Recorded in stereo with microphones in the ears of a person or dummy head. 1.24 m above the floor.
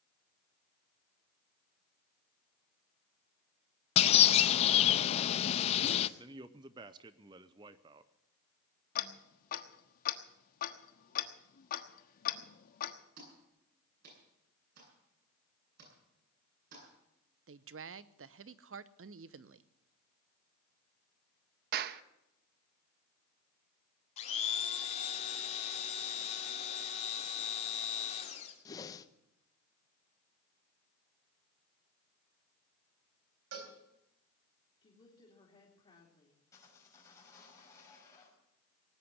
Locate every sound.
4.0 s a bird: 35° left (ahead or behind), 0.7 m
6.2 s a man speaking: 20° right (ahead or behind), 0.5 m
8.9 s ticking: 50° left (ahead or behind), 1.2 m
13.2 s a clap: 60° right (ahead or behind), 9.5 m
17.5 s a woman speaking: 60° right (ahead or behind), 0.6 m
21.7 s a clap: 60° right (ahead or behind), 0.8 m
24.2 s a blender: 35° left (ahead or behind), 3 m
28.6 s a whoosh: 20° left (ahead or behind), 0.8 m
33.5 s a cowbell: 80° right, 4 m
34.8 s a woman speaking: 35° left (ahead or behind), 2.5 m
36.5 s sawing: 15° left (ahead or behind), 6 m